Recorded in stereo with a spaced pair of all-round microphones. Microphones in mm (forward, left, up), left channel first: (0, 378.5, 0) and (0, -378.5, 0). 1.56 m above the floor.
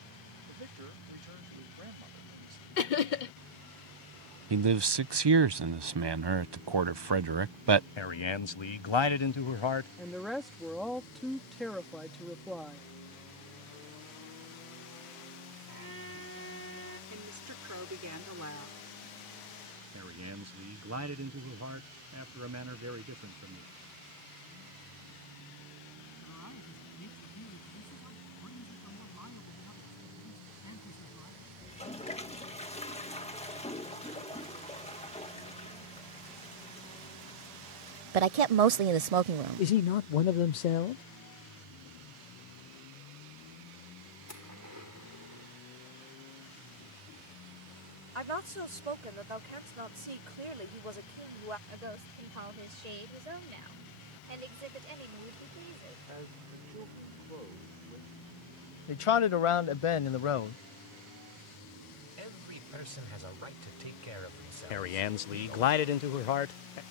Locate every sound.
0.5 s a man speaking: 45° right (ahead or behind)
2.8 s laughter: 85° left
4.5 s a man speaking: 40° right (ahead or behind)
8.0 s a man speaking: 40° left (ahead or behind)
10.0 s a woman speaking: centre (ahead or behind)
15.7 s a trumpet: 80° right
17.1 s a woman speaking: 20° right (ahead or behind)
19.9 s a man speaking: 20° right (ahead or behind)
26.2 s a man speaking: 25° left (ahead or behind)
31.6 s a toilet flushing: 10° left (ahead or behind)
38.1 s a woman speaking: 55° right (ahead or behind)
39.6 s a man speaking: 70° left (ahead or behind)
44.3 s a gunshot: 25° right (ahead or behind)
48.1 s a woman speaking: 60° right (ahead or behind)
51.7 s a woman speaking: 55° right (ahead or behind)
56.1 s a man speaking: 70° right (ahead or behind)
58.9 s a man speaking: 50° left (ahead or behind)
62.2 s a man speaking: 45° right (ahead or behind)
64.7 s a man speaking: 70° left (ahead or behind)